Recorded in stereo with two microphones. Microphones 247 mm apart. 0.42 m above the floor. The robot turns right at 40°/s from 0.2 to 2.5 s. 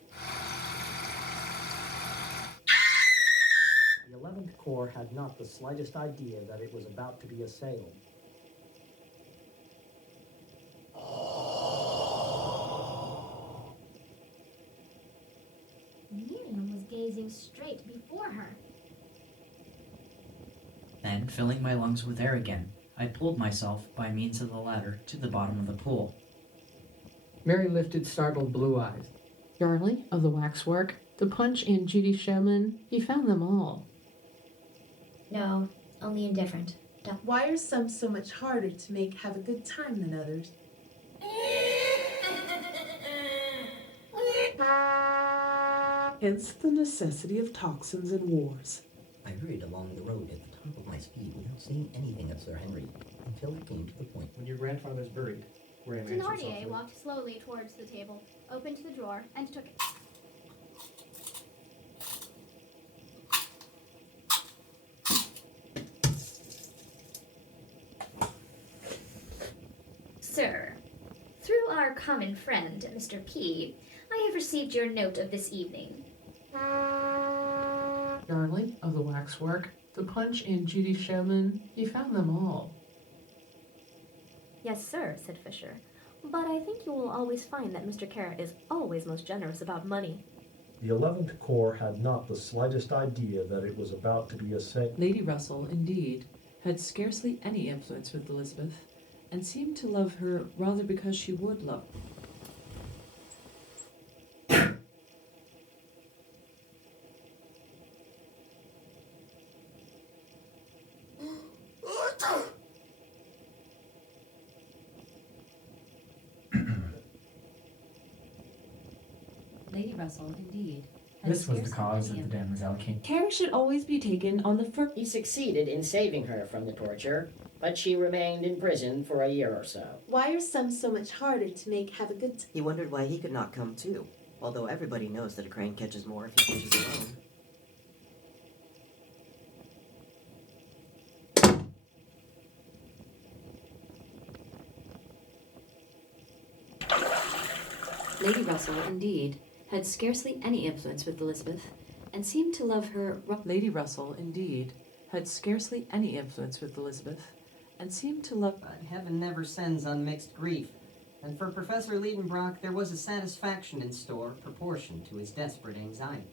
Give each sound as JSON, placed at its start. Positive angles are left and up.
{"t": 2.7, "sound": "a scream", "side_deg": 40, "distance_m": 1.6}
{"t": 4.0, "sound": "a man speaking", "side_deg": 15, "distance_m": 1.4}
{"t": 10.9, "sound": "breathing", "side_deg": -10, "distance_m": 1.7}
{"t": 16.1, "sound": "a woman speaking", "side_deg": -50, "distance_m": 2.0}
{"t": 21.0, "sound": "a man speaking", "side_deg": -40, "distance_m": 2.5}
{"t": 27.4, "sound": "a man speaking", "side_deg": 5, "distance_m": 1.5}
{"t": 29.6, "sound": "a woman speaking", "side_deg": 20, "distance_m": 0.7}
{"t": 35.3, "sound": "a woman speaking", "side_deg": 5, "distance_m": 1.7}
{"t": 37.2, "sound": "a woman speaking", "side_deg": -40, "distance_m": 1.7}
{"t": 41.2, "sound": "laughter", "side_deg": -45, "distance_m": 3.0}
{"t": 44.6, "sound": "a trumpet", "side_deg": -60, "distance_m": 1.0}
{"t": 46.2, "sound": "a woman speaking", "side_deg": 25, "distance_m": 1.0}
{"t": 49.2, "sound": "a man speaking", "side_deg": 35, "distance_m": 1.7}
{"t": 54.4, "sound": "a man speaking", "side_deg": -30, "distance_m": 2.5}
{"t": 56.1, "sound": "a woman speaking", "side_deg": 10, "distance_m": 0.9}
{"t": 59.8, "sound": "chewing", "side_deg": -15, "distance_m": 2.5}
{"t": 65.8, "sound": "a crack", "side_deg": 30, "distance_m": 1.4}
{"t": 68.0, "sound": "footsteps", "side_deg": -35, "distance_m": 1.7}
{"t": 70.2, "sound": "a woman speaking", "side_deg": 35, "distance_m": 1.4}
{"t": 76.5, "sound": "a trumpet", "side_deg": -35, "distance_m": 0.9}
{"t": 78.3, "sound": "a woman speaking", "side_deg": -15, "distance_m": 2.0}
{"t": 84.6, "sound": "a woman speaking", "side_deg": -5, "distance_m": 0.9}
{"t": 90.8, "sound": "a man speaking", "side_deg": -45, "distance_m": 2.0}
{"t": 95.0, "sound": "a woman speaking", "side_deg": 35, "distance_m": 0.9}
{"t": 101.9, "sound": "a bird", "side_deg": -30, "distance_m": 1.3}
{"t": 104.5, "sound": "breathing", "side_deg": -25, "distance_m": 2.0}
{"t": 111.2, "sound": "a sneeze", "side_deg": -15, "distance_m": 1.1}
{"t": 116.5, "sound": "throat clearing", "side_deg": -45, "distance_m": 3.0}
{"t": 119.7, "sound": "a woman speaking", "side_deg": 5, "distance_m": 1.9}
{"t": 121.2, "sound": "a man speaking", "side_deg": -5, "distance_m": 2.0}
{"t": 123.0, "sound": "a woman speaking", "side_deg": -25, "distance_m": 1.2}
{"t": 125.0, "sound": "a man speaking", "side_deg": -30, "distance_m": 1.2}
{"t": 130.1, "sound": "a woman speaking", "side_deg": 30, "distance_m": 1.1}
{"t": 132.5, "sound": "a man speaking", "side_deg": 15, "distance_m": 0.8}
{"t": 136.4, "sound": "breaking glass", "side_deg": -20, "distance_m": 2.0}
{"t": 141.4, "sound": "a door slam", "side_deg": 5, "distance_m": 0.7}
{"t": 146.8, "sound": "a splash", "side_deg": 25, "distance_m": 0.7}
{"t": 148.2, "sound": "a woman speaking", "side_deg": -35, "distance_m": 1.2}
{"t": 153.4, "sound": "a woman speaking", "side_deg": 10, "distance_m": 0.8}
{"t": 158.6, "sound": "a man speaking", "side_deg": -25, "distance_m": 2.5}